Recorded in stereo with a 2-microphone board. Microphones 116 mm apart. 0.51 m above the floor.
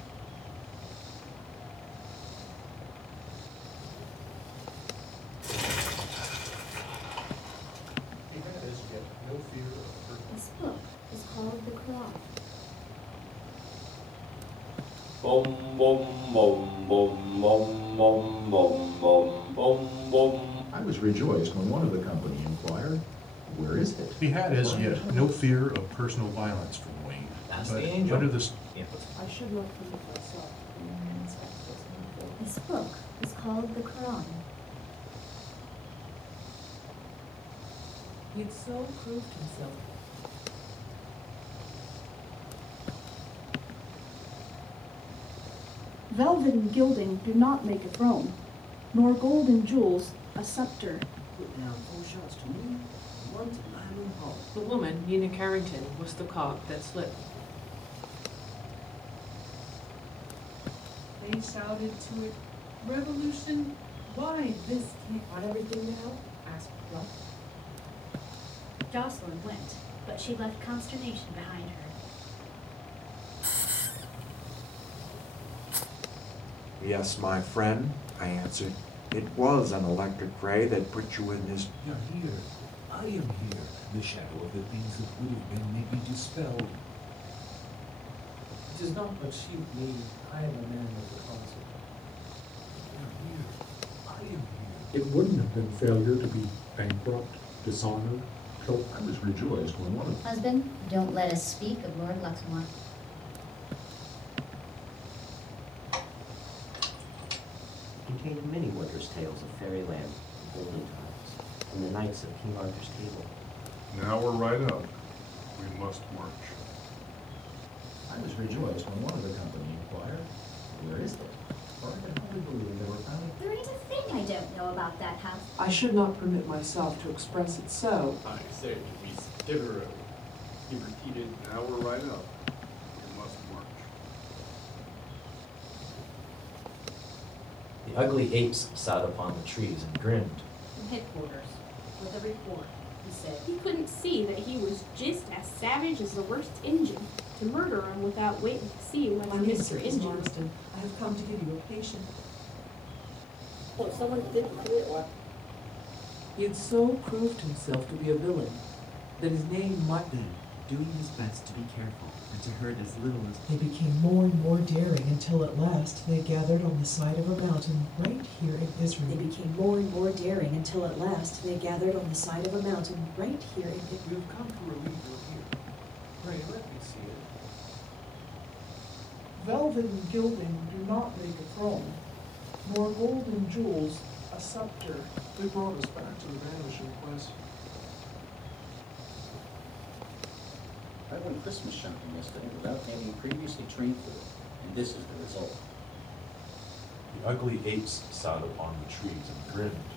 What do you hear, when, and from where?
5.4 s crumpling: 5° right (ahead or behind), 1.7 m
8.3 s a man speaking: 40° right (ahead or behind), 2.5 m
10.3 s a woman speaking: 50° left (ahead or behind), 1.2 m
15.2 s singing: 65° right (ahead or behind), 1.2 m
20.7 s a man speaking: 35° right (ahead or behind), 1.4 m
24.2 s a man speaking: 15° right (ahead or behind), 0.8 m
27.5 s a man speaking: 50° right (ahead or behind), 1.6 m
29.2 s a woman speaking: 45° left (ahead or behind), 1.5 m
30.8 s a woman speaking: 60° right (ahead or behind), 1.6 m
32.4 s a woman speaking: 20° right (ahead or behind), 1.3 m
38.3 s a woman speaking: 40° right (ahead or behind), 1.4 m
46.1 s a woman speaking: 35° right (ahead or behind), 0.9 m
51.4 s a man speaking: 50° left (ahead or behind), 1.6 m
54.5 s a woman speaking: 5° left (ahead or behind), 1.1 m
61.1 s a woman speaking: 50° right (ahead or behind), 2 m
65.3 s a woman speaking: 40° right (ahead or behind), 1.9 m
68.9 s a woman speaking: 15° right (ahead or behind), 1.5 m
73.4 s a hiss: 20° right (ahead or behind), 0.6 m
76.8 s a man speaking: 30° left (ahead or behind), 0.7 m
81.8 s a man speaking: 50° right (ahead or behind), 2 m
88.7 s a man speaking: 35° right (ahead or behind), 2.5 m
92.9 s a man speaking: 25° left (ahead or behind), 2 m
94.9 s a man speaking: 40° left (ahead or behind), 1.1 m
98.9 s a man speaking: 35° left (ahead or behind), 2 m
100.2 s a woman speaking: centre (ahead or behind), 1.9 m
105.9 s keys jangling: 45° right (ahead or behind), 2 m
108.0 s a man speaking: 15° right (ahead or behind), 0.9 m
113.9 s a man speaking: 10° right (ahead or behind), 0.9 m
118.1 s a man speaking: 55° right (ahead or behind), 2 m
123.4 s a woman speaking: 20° left (ahead or behind), 1.7 m
125.6 s a woman speaking: 50° right (ahead or behind), 1.8 m
128.2 s a man speaking: 20° left (ahead or behind), 1.8 m
131.4 s a man speaking: 30° left (ahead or behind), 0.8 m
137.8 s a man speaking: 10° right (ahead or behind), 1.7 m
140.8 s a woman speaking: 35° left (ahead or behind), 1.3 m
143.5 s a woman speaking: 50° left (ahead or behind), 1.0 m
149.3 s a woman speaking: 55° right (ahead or behind), 2 m
153.8 s a microwave: 50° right (ahead or behind), 0.9 m
156.4 s a woman speaking: 40° right (ahead or behind), 1.1 m
160.1 s a man speaking: 45° left (ahead or behind), 1.2 m
163.5 s a woman speaking: 60° right (ahead or behind), 2 m
169.1 s a woman speaking: 35° right (ahead or behind), 1.4 m
174.1 s a man speaking: 35° left (ahead or behind), 1.1 m
179.4 s a woman speaking: 60° right (ahead or behind), 1.9 m
185.4 s a woman speaking: 45° right (ahead or behind), 1.7 m
191.1 s a man speaking: 50° right (ahead or behind), 1.7 m
197.1 s a man speaking: 45° right (ahead or behind), 2.5 m